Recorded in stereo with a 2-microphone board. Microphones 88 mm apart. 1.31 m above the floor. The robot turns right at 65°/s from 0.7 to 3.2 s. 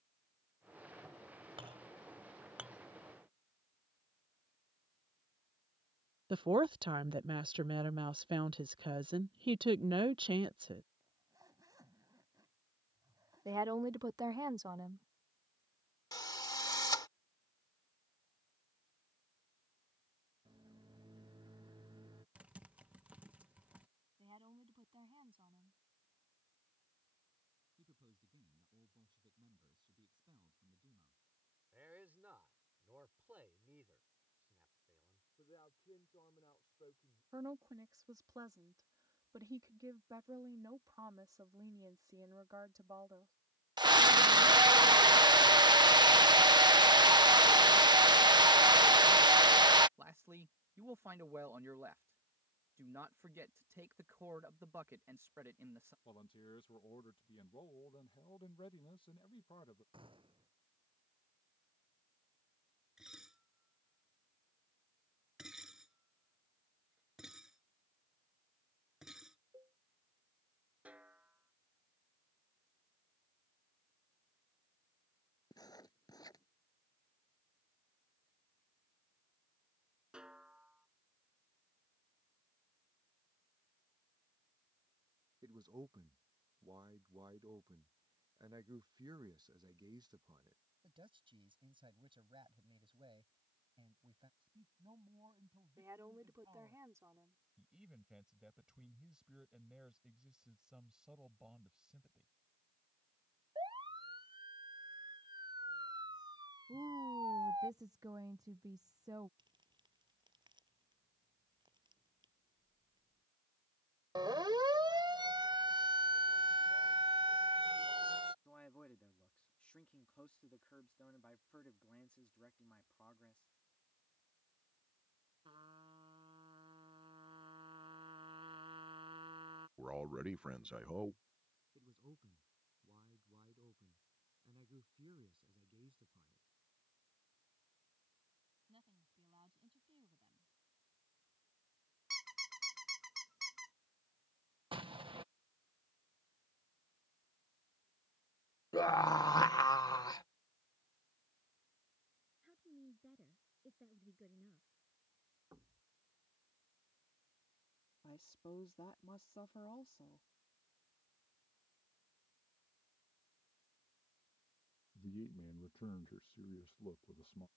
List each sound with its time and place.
1.6 s a clink: 75° right (ahead or behind); by 2.8 s 5° right (ahead or behind)
6.3 s a woman speaking: 65° right (ahead or behind)
11.0 s a zipper: 45° right (ahead or behind)
13.4 s a woman speaking: 45° right (ahead or behind)
16.1 s a drill: 50° left (ahead or behind)
20.4 s a microwave: 60° right (ahead or behind)
22.4 s typing on a keyboard: 15° right (ahead or behind)
24.2 s a woman speaking: 80° right
27.8 s a man speaking: 60° right (ahead or behind)
31.7 s a man speaking: 15° right (ahead or behind)
35.4 s a man speaking: 70° left (ahead or behind)
37.3 s a woman speaking: 45° right (ahead or behind)
43.8 s a scream: 55° right (ahead or behind)
50.0 s a man speaking: 30° right (ahead or behind)
56.0 s a man speaking: 70° left (ahead or behind)
59.9 s a gunshot: 75° right (ahead or behind)
63.0 s dishes clattering: 5° right (ahead or behind)
69.5 s a cowbell: 55° right (ahead or behind)
70.8 s a snare drum: 15° right (ahead or behind)
75.5 s writing: 50° left (ahead or behind)
80.1 s a snare drum: 10° right (ahead or behind)
85.4 s a man speaking: 50° right (ahead or behind)
90.8 s a man speaking: 65° right (ahead or behind)
94.4 s a man speaking: 65° right (ahead or behind)
95.8 s a woman speaking: 30° right (ahead or behind)
97.6 s a man speaking: 5° right (ahead or behind)
103.5 s a siren: 65° right (ahead or behind); by 107.7 s 50° right (ahead or behind)
106.7 s a woman speaking: 40° right (ahead or behind)
109.4 s crumpling: 55° right (ahead or behind)
114.2 s a siren: 50° right (ahead or behind); by 118.3 s 85° right
118.5 s a man speaking: 15° left (ahead or behind)
125.5 s a trumpet: 80° right
129.8 s a man speaking: 10° right (ahead or behind)
131.8 s a man speaking: 75° right (ahead or behind)
138.7 s a woman speaking: 90° right
142.1 s a squeak: centre (ahead or behind)
144.7 s an explosion: 75° right (ahead or behind)
148.7 s a scream: 45° left (ahead or behind)
152.4 s a woman speaking: 5° right (ahead or behind)
155.5 s knocking: 30° right (ahead or behind)
158.0 s a woman speaking: 85° left
164.9 s a man speaking: 80° left